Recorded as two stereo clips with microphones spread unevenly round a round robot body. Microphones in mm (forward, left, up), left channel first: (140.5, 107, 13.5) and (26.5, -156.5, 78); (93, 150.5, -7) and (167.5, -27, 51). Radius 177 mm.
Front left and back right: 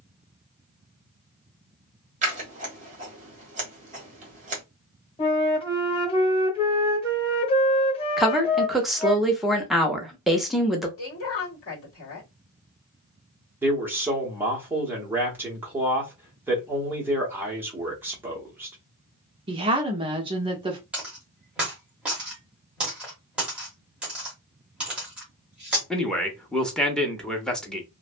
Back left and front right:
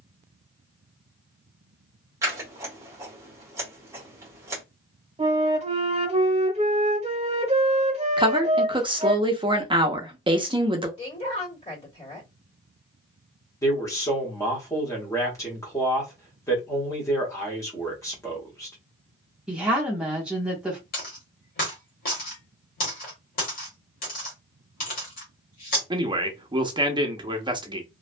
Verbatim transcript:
Cover and cook slowly for an hour, basting with the Ding dong, cried the parrot. They were so muffled and wrapped in cloth that only their eyes were exposed. He had imagined that the Anyway, we'll stand in to investigate.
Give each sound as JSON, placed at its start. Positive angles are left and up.
{"t": 2.2, "sound": "scissors", "azimuth_deg": -165, "distance_m": 1.3}
{"t": 5.2, "sound": "a flute", "azimuth_deg": -5, "distance_m": 0.9}
{"t": 8.2, "sound": "a woman speaking", "azimuth_deg": 5, "distance_m": 0.7}
{"t": 11.0, "sound": "a woman speaking", "azimuth_deg": 95, "distance_m": 1.8}
{"t": 13.6, "sound": "a man speaking", "azimuth_deg": 150, "distance_m": 0.8}
{"t": 19.5, "sound": "a woman speaking", "azimuth_deg": 170, "distance_m": 0.7}
{"t": 20.9, "sound": "a dropped coin", "azimuth_deg": 155, "distance_m": 0.9}
{"t": 25.9, "sound": "a man speaking", "azimuth_deg": 10, "distance_m": 0.8}